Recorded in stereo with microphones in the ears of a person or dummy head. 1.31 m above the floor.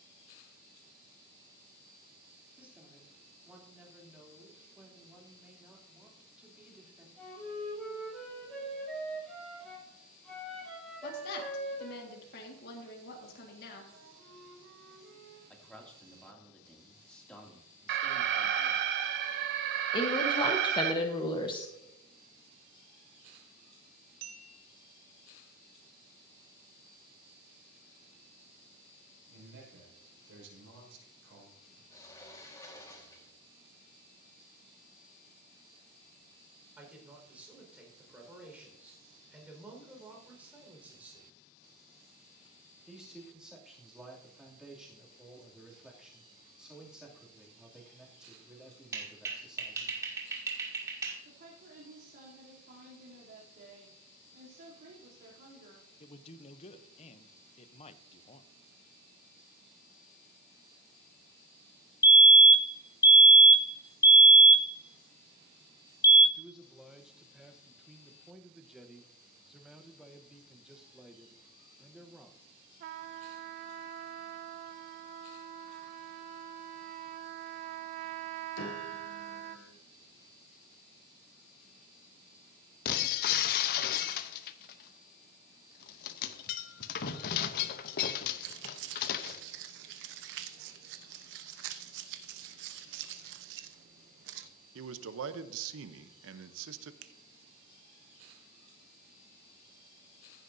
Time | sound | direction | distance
2.6 | a woman speaking | 10° right (ahead or behind) | 3 m
7.2 | a flute | 5° left (ahead or behind) | 5.5 m
11.0 | a woman speaking | 55° left (ahead or behind) | 1.9 m
13.9 | a flute | 65° right (ahead or behind) | 3.5 m
15.5 | a man speaking | 5° left (ahead or behind) | 2.5 m
17.9 | an alarm | 65° right (ahead or behind) | 1.2 m
19.9 | a woman speaking | 25° left (ahead or behind) | 1.2 m
24.2 | a bell | 60° right (ahead or behind) | 1.6 m
29.3 | a man speaking | 70° right (ahead or behind) | 6 m
31.9 | a sliding door | 20° left (ahead or behind) | 1.7 m
36.8 | a man speaking | 10° right (ahead or behind) | 5 m
42.9 | a man speaking | 5° right (ahead or behind) | 2.5 m
48.9 | a clap | 20° right (ahead or behind) | 3 m
51.2 | a woman speaking | 55° right (ahead or behind) | 3 m
56.0 | a man speaking | 35° left (ahead or behind) | 0.8 m
62.0 | a fire alarm | 25° left (ahead or behind) | 1.3 m
66.4 | a man speaking | 5° right (ahead or behind) | 1.1 m
72.8 | a trumpet | 40° right (ahead or behind) | 0.6 m
78.6 | a piano | 80° left | 3 m
82.8 | breaking glass | 55° left (ahead or behind) | 0.9 m
88.4 | keys jangling | 65° right (ahead or behind) | 1.0 m
94.8 | a man speaking | 65° right (ahead or behind) | 0.9 m
97.0 | a finger snap | 65° right (ahead or behind) | 0.7 m